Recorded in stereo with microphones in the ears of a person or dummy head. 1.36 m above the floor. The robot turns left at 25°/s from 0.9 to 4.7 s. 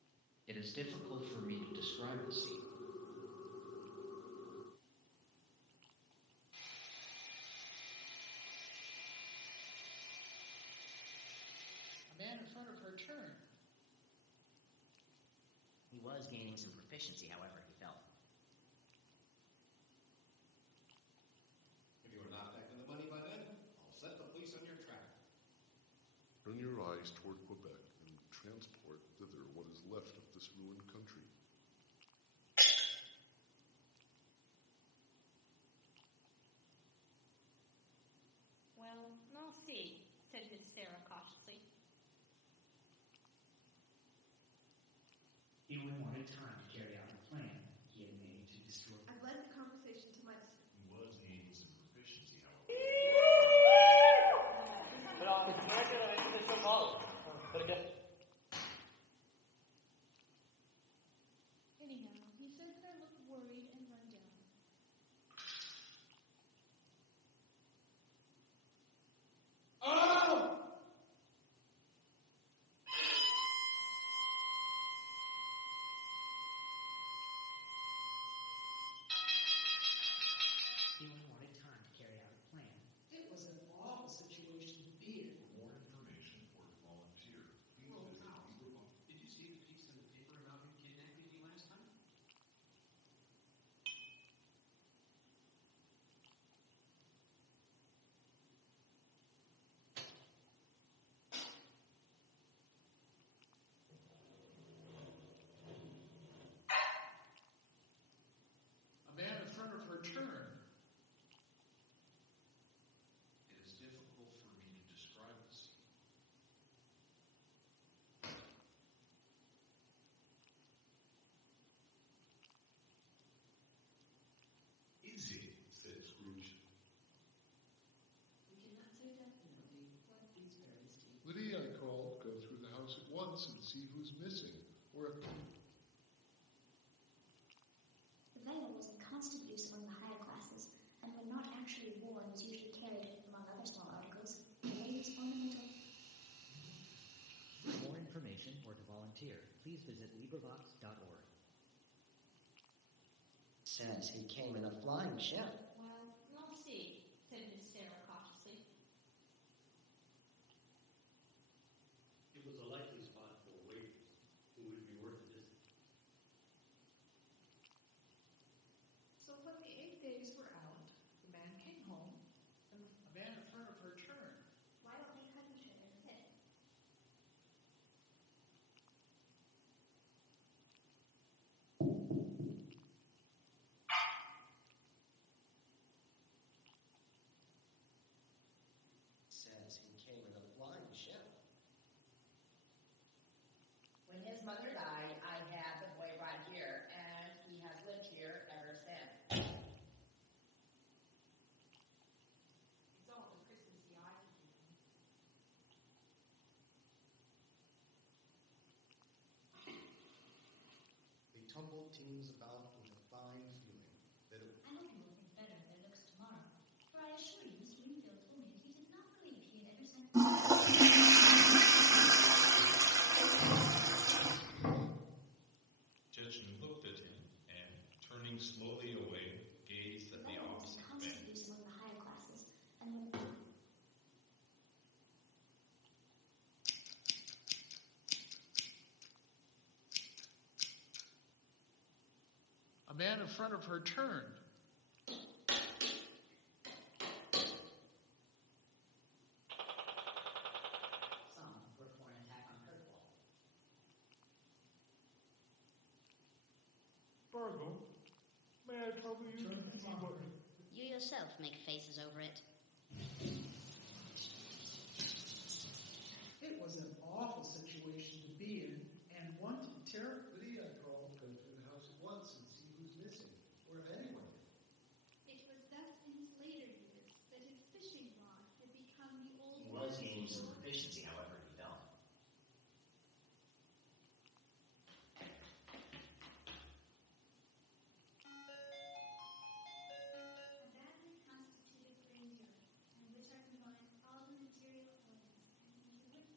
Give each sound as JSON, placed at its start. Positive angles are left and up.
{"t": 0.5, "sound": "a man speaking", "azimuth_deg": 0, "distance_m": 1.3}
{"t": 6.5, "sound": "a hair dryer", "side_deg": 25, "distance_m": 1.7}
{"t": 12.1, "sound": "a woman speaking", "side_deg": -25, "distance_m": 1.0}
{"t": 15.9, "sound": "a man speaking", "side_deg": 50, "distance_m": 0.8}
{"t": 22.0, "sound": "a man speaking", "side_deg": 75, "distance_m": 2.0}
{"t": 26.4, "sound": "a man speaking", "side_deg": 70, "distance_m": 0.6}
{"t": 32.6, "sound": "breaking glass", "side_deg": 10, "distance_m": 0.8}
{"t": 38.8, "sound": "a woman speaking", "side_deg": 10, "distance_m": 1.0}
{"t": 45.7, "sound": "a man speaking", "side_deg": -45, "distance_m": 2.0}
{"t": 49.1, "sound": "a woman speaking", "side_deg": -85, "distance_m": 0.7}
{"t": 50.7, "sound": "a man speaking", "side_deg": 70, "distance_m": 1.5}
{"t": 52.7, "sound": "a shout", "side_deg": 10, "distance_m": 1.1}
{"t": 58.5, "sound": "a gunshot", "side_deg": 20, "distance_m": 0.9}
{"t": 61.8, "sound": "a woman speaking", "side_deg": -20, "distance_m": 1.0}
{"t": 65.3, "sound": "a dropped coin", "side_deg": -10, "distance_m": 2.0}
{"t": 69.8, "sound": "a scream", "side_deg": 30, "distance_m": 3.5}
{"t": 72.9, "sound": "a violin", "side_deg": -15, "distance_m": 2.0}
{"t": 79.1, "sound": "a bell", "side_deg": 0, "distance_m": 2.0}
{"t": 81.0, "sound": "a man speaking", "side_deg": 50, "distance_m": 0.8}
{"t": 83.1, "sound": "a woman speaking", "side_deg": 75, "distance_m": 3.0}
{"t": 85.4, "sound": "a man speaking", "side_deg": 5, "distance_m": 3.0}
{"t": 87.8, "sound": "a man speaking", "side_deg": 80, "distance_m": 3.0}
{"t": 93.9, "sound": "dishes clattering", "side_deg": -30, "distance_m": 0.7}
{"t": 100.0, "sound": "a microwave", "side_deg": -45, "distance_m": 0.6}
{"t": 101.3, "sound": "a snare drum", "side_deg": 55, "distance_m": 3.5}
{"t": 103.9, "sound": "sawing", "side_deg": -5, "distance_m": 1.7}
{"t": 106.7, "sound": "a dog barking", "side_deg": 40, "distance_m": 1.6}
{"t": 109.0, "sound": "a woman speaking", "side_deg": 80, "distance_m": 3.0}
{"t": 113.5, "sound": "a man speaking", "side_deg": 0, "distance_m": 3.5}
{"t": 118.2, "sound": "a drawer", "side_deg": 65, "distance_m": 2.0}
{"t": 125.0, "sound": "a man speaking", "side_deg": -5, "distance_m": 4.0}
{"t": 128.5, "sound": "a woman speaking", "side_deg": 40, "distance_m": 3.5}
{"t": 131.2, "sound": "a man speaking", "side_deg": 60, "distance_m": 1.2}
{"t": 135.2, "sound": "a thud", "side_deg": 30, "distance_m": 3.5}
{"t": 138.3, "sound": "a woman speaking", "side_deg": -70, "distance_m": 1.5}
{"t": 144.6, "sound": "a whoosh", "side_deg": -75, "distance_m": 0.6}
{"t": 147.7, "sound": "a man speaking", "side_deg": -15, "distance_m": 0.5}
{"t": 153.7, "sound": "a man speaking", "side_deg": -70, "distance_m": 0.9}
{"t": 155.7, "sound": "a woman speaking", "side_deg": -40, "distance_m": 1.0}
{"t": 162.3, "sound": "a man speaking", "side_deg": -25, "distance_m": 3.5}
{"t": 169.2, "sound": "a woman speaking", "side_deg": 40, "distance_m": 1.5}
{"t": 173.1, "sound": "a woman speaking", "side_deg": 40, "distance_m": 1.3}
{"t": 174.8, "sound": "a woman speaking", "side_deg": 55, "distance_m": 2.0}
{"t": 181.8, "sound": "knocking", "side_deg": -70, "distance_m": 1.0}
{"t": 183.9, "sound": "a dog barking", "side_deg": 5, "distance_m": 2.5}
{"t": 189.3, "sound": "a man speaking", "side_deg": 65, "distance_m": 1.4}
{"t": 194.1, "sound": "a woman speaking", "side_deg": -15, "distance_m": 3.0}
{"t": 199.3, "sound": "a door slam", "side_deg": -25, "distance_m": 3.0}
{"t": 202.9, "sound": "a woman speaking", "side_deg": -40, "distance_m": 2.5}
{"t": 209.5, "sound": "footsteps", "side_deg": -35, "distance_m": 3.0}
{"t": 211.3, "sound": "a man speaking", "side_deg": -20, "distance_m": 1.2}
{"t": 214.6, "sound": "a woman speaking", "side_deg": 85, "distance_m": 3.0}
{"t": 220.1, "sound": "a toilet flushing", "side_deg": -15, "distance_m": 0.5}
{"t": 223.4, "sound": "a crack", "side_deg": 60, "distance_m": 1.6}
{"t": 226.1, "sound": "a man speaking", "side_deg": 60, "distance_m": 2.0}
{"t": 230.1, "sound": "a woman speaking", "side_deg": -70, "distance_m": 1.8}
{"t": 233.1, "sound": "a thud", "side_deg": -30, "distance_m": 1.6}
{"t": 236.7, "sound": "scissors", "side_deg": 40, "distance_m": 0.6}
{"t": 242.9, "sound": "a woman speaking", "side_deg": 75, "distance_m": 0.6}
{"t": 245.1, "sound": "hammering", "side_deg": -55, "distance_m": 2.0}
{"t": 249.5, "sound": "a gunshot", "side_deg": -70, "distance_m": 0.6}
{"t": 251.3, "sound": "a man speaking", "side_deg": 5, "distance_m": 2.5}
{"t": 257.3, "sound": "a man speaking", "side_deg": 10, "distance_m": 1.2}
{"t": 259.3, "sound": "a man speaking", "side_deg": -35, "distance_m": 4.0}
{"t": 260.7, "sound": "a woman speaking", "side_deg": 60, "distance_m": 0.7}
{"t": 262.9, "sound": "running footsteps", "side_deg": 30, "distance_m": 1.5}
{"t": 266.4, "sound": "a woman speaking", "side_deg": 45, "distance_m": 1.6}
{"t": 270.3, "sound": "a man speaking", "side_deg": -60, "distance_m": 2.0}
{"t": 275.2, "sound": "a woman speaking", "side_deg": -65, "distance_m": 0.9}
{"t": 279.6, "sound": "a man speaking", "side_deg": -20, "distance_m": 4.0}
{"t": 284.9, "sound": "running footsteps", "side_deg": -30, "distance_m": 1.9}
{"t": 288.2, "sound": "a ringtone", "side_deg": 55, "distance_m": 2.0}
{"t": 290.6, "sound": "a woman speaking", "side_deg": 35, "distance_m": 3.0}